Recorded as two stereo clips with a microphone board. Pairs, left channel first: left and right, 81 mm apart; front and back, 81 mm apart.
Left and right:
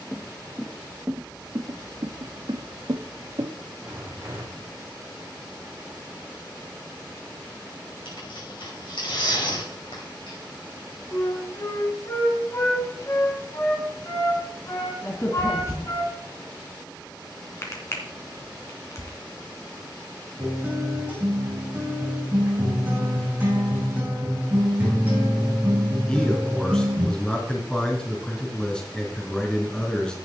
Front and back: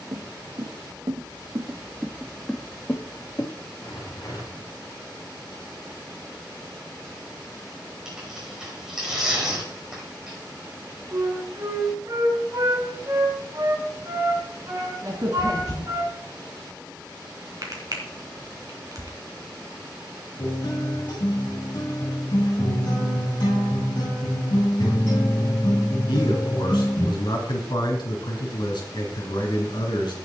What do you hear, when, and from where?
0.1 s footsteps: 175° right, 1.5 m; by 3.5 s 50° right, 1.3 m
3.8 s a rattle: 45° right, 7.5 m
8.1 s tearing paper: 100° left, 5.5 m
11.1 s a flute: 140° left, 3.5 m
15.0 s a crack: 140° left, 3 m
20.4 s a guitar: 25° right, 7.5 m
26.1 s a man speaking: 10° left, 4 m